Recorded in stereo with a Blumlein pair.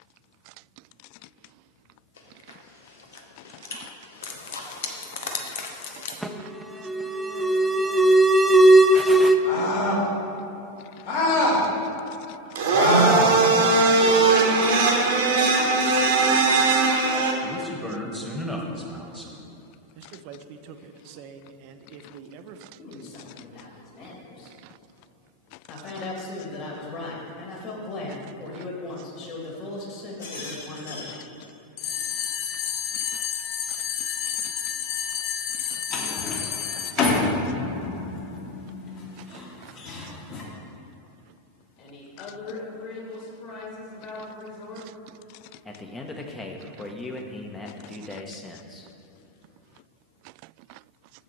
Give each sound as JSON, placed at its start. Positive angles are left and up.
{"t": 2.2, "sound": "chewing", "azimuth_deg": 70, "distance_m": 1.0}
{"t": 4.2, "sound": "frying", "azimuth_deg": 60, "distance_m": 1.0}
{"t": 6.2, "sound": "an alarm", "azimuth_deg": -10, "distance_m": 0.6}
{"t": 9.4, "sound": "a scream", "azimuth_deg": 60, "distance_m": 3.5}
{"t": 12.6, "sound": "a blender", "azimuth_deg": -60, "distance_m": 1.3}
{"t": 17.4, "sound": "a man speaking", "azimuth_deg": -5, "distance_m": 1.5}
{"t": 19.9, "sound": "a man speaking", "azimuth_deg": -45, "distance_m": 0.6}
{"t": 22.8, "sound": "a woman speaking", "azimuth_deg": 45, "distance_m": 3.5}
{"t": 25.7, "sound": "a man speaking", "azimuth_deg": 35, "distance_m": 3.0}
{"t": 30.2, "sound": "a rattle", "azimuth_deg": 65, "distance_m": 1.4}
{"t": 31.8, "sound": "a bell", "azimuth_deg": 30, "distance_m": 0.5}
{"t": 35.9, "sound": "a door slam", "azimuth_deg": 30, "distance_m": 1.9}
{"t": 41.8, "sound": "a woman speaking", "azimuth_deg": 35, "distance_m": 2.5}
{"t": 45.6, "sound": "a man speaking", "azimuth_deg": 15, "distance_m": 1.1}